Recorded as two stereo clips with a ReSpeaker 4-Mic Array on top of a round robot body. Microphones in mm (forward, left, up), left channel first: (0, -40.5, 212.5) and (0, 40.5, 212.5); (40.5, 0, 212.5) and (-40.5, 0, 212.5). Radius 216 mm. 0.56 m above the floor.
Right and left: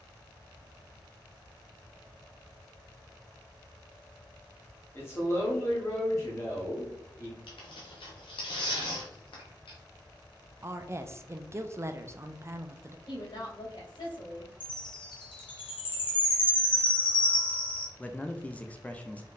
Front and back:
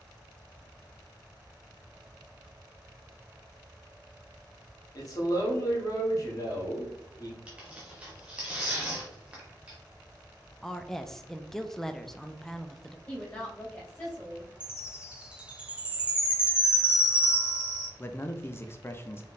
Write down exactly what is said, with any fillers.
It's a lonely road, you know. E R S in gilt letters on the panel of the door. He would not look at Cicely. Let none of these expressions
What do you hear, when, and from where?
5.0 s a man speaking: 35° right, 2 m
7.5 s tearing paper: 105° right, 0.5 m
10.6 s a woman speaking: 80° left, 0.7 m
13.1 s a woman speaking: 65° right, 3 m
14.6 s a chime: 105° right, 0.9 m
18.0 s a man speaking: 30° right, 0.8 m